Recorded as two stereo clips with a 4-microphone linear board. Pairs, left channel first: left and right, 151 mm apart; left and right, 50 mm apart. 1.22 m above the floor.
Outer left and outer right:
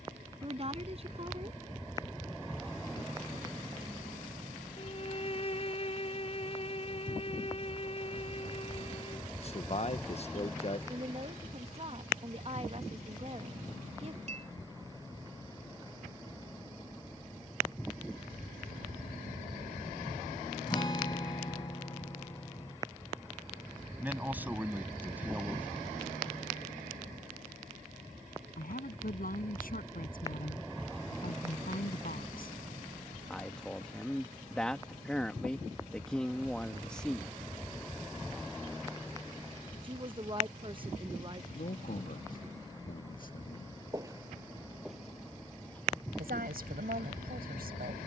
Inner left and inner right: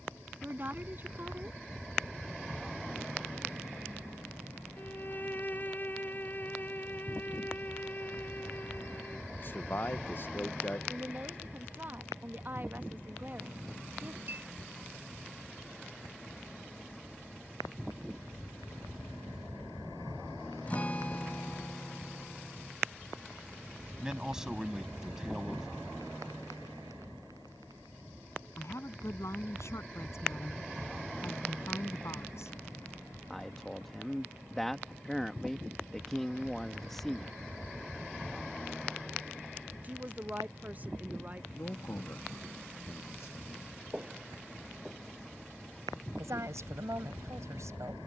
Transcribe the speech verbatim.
What Bobby did you call it? Survive the straight gut. And the nose can fly, and the eye rests in there. And then also when the, the tail of... I have a good line of shortbreads, madam. I can find the box. I told him that, apparently, the king wanted to see him. She was the right person in the right... Walk over, forty-seven. His eyes, for the moment, filled her spell.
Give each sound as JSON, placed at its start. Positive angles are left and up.
{"t": 0.4, "sound": "a woman speaking", "side_deg": -45}
{"t": 4.8, "sound": "a violin", "side_deg": 40}
{"t": 9.4, "sound": "a man speaking", "side_deg": 45}
{"t": 10.9, "sound": "a woman speaking", "side_deg": -45}
{"t": 14.3, "sound": "a clink", "side_deg": -50}
{"t": 20.7, "sound": "a guitar", "side_deg": 30}
{"t": 24.0, "sound": "a man speaking", "side_deg": -10}
{"t": 28.6, "sound": "a woman speaking", "side_deg": 70}
{"t": 33.3, "sound": "a man speaking", "side_deg": 5}
{"t": 39.8, "sound": "a woman speaking", "side_deg": -35}
{"t": 41.5, "sound": "a man speaking", "side_deg": 70}
{"t": 43.9, "sound": "footsteps", "side_deg": -25}
{"t": 46.2, "sound": "a woman speaking", "side_deg": -85}